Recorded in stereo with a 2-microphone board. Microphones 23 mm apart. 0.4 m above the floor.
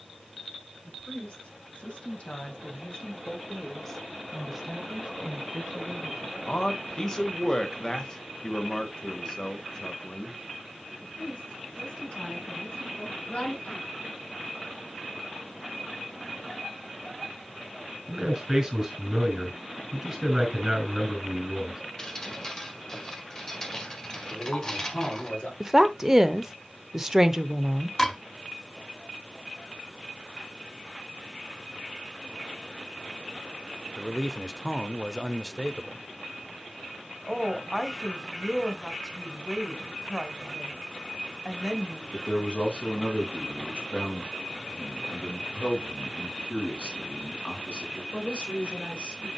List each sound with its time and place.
0.8 s a woman speaking: 75° left (ahead or behind), 4 m; by 6.3 s 60° right (ahead or behind), 2.5 m
6.4 s a man speaking: 30° left (ahead or behind), 1.4 m
11.0 s a woman speaking: 65° left (ahead or behind), 4.5 m
13.3 s a woman speaking: 75° left (ahead or behind), 4 m
18.1 s a man speaking: 15° right (ahead or behind), 4 m
22.0 s dripping: 35° left (ahead or behind), 1.7 m
24.3 s a man speaking: 60° left (ahead or behind), 6 m
25.6 s a woman speaking: 20° right (ahead or behind), 0.8 m
28.0 s dishes clattering: 25° left (ahead or behind), 0.8 m
34.0 s a man speaking: 10° right (ahead or behind), 0.9 m
37.2 s a woman speaking: 15° right (ahead or behind), 1.8 m
42.1 s a man speaking: 60° left (ahead or behind), 4 m
48.1 s a woman speaking: 45° left (ahead or behind), 4 m